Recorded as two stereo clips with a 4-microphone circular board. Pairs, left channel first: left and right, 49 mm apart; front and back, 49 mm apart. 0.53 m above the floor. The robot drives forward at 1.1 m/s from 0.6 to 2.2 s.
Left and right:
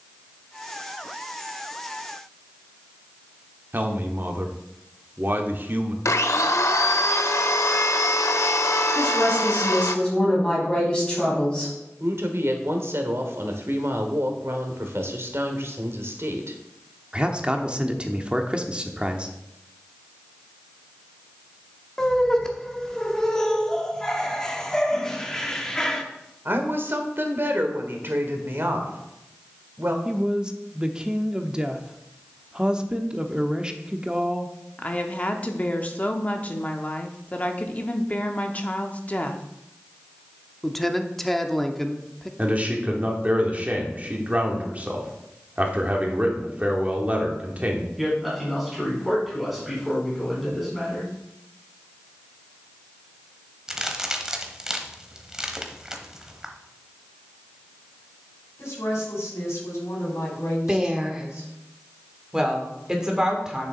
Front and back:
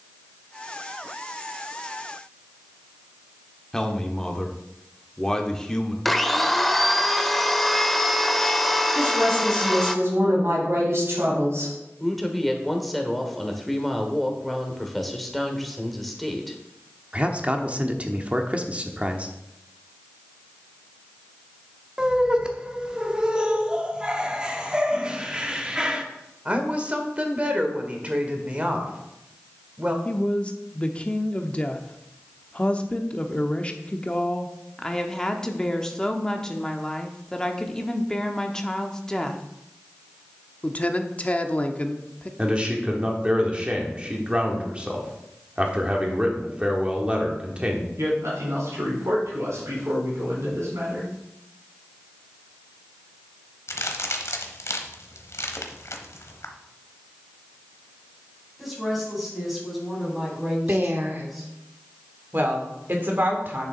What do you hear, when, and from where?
3.7 s a man speaking: 75° right, 0.9 m
6.0 s a blender: 85° left, 0.5 m
8.9 s a woman speaking: 155° left, 4 m
12.0 s a woman speaking: 85° right, 1.3 m
17.1 s a man speaking: 140° right, 0.9 m
22.0 s laughter: 150° left, 1.0 m
26.4 s a woman speaking: 120° right, 1.5 m
30.1 s a woman speaking: 40° right, 0.7 m
34.8 s a woman speaking: 70° left, 0.9 m
40.6 s a man speaking: 5° left, 0.7 m
42.4 s a man speaking: 125° right, 1.5 m
48.0 s a man speaking: straight behind, 4 m
53.7 s a crack: 15° right, 1.1 m
58.6 s a woman speaking: 95° left, 4.5 m
60.7 s a woman speaking: 165° right, 1.1 m
62.3 s a woman speaking: 160° right, 1.8 m